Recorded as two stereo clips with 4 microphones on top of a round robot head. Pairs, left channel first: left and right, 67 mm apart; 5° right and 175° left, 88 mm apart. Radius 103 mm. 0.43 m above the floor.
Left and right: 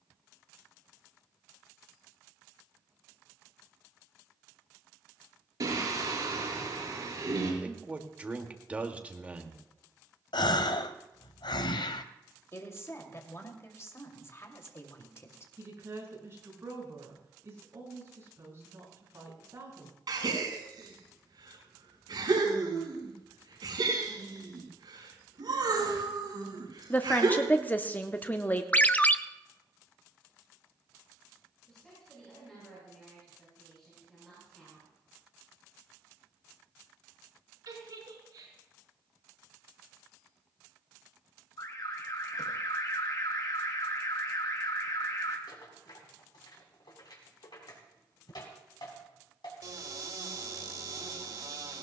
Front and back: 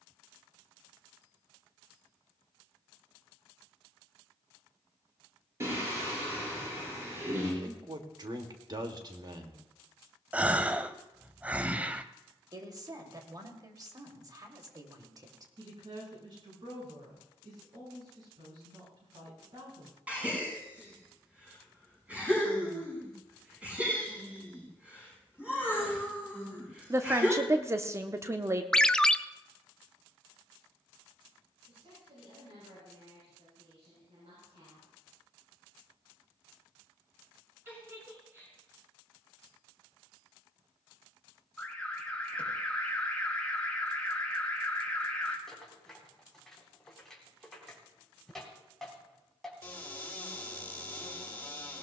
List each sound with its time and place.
5.6 s singing: 120° right, 5 m
7.6 s a man speaking: 155° right, 1.9 m
10.3 s a gasp: 100° left, 0.6 m
12.5 s a woman speaking: 135° left, 2.5 m
15.6 s a woman speaking: 140° right, 8 m
20.1 s a gasp: 105° right, 6 m
26.9 s a woman speaking: 140° left, 0.9 m
28.7 s a ringtone: 70° left, 0.6 m
31.7 s a woman speaking: 175° left, 9 m
37.6 s a giggle: 115° right, 6 m
41.6 s an alarm: 70° left, 3 m
45.5 s a rattle: 85° left, 4 m
49.6 s a cupboard door: 75° right, 2.5 m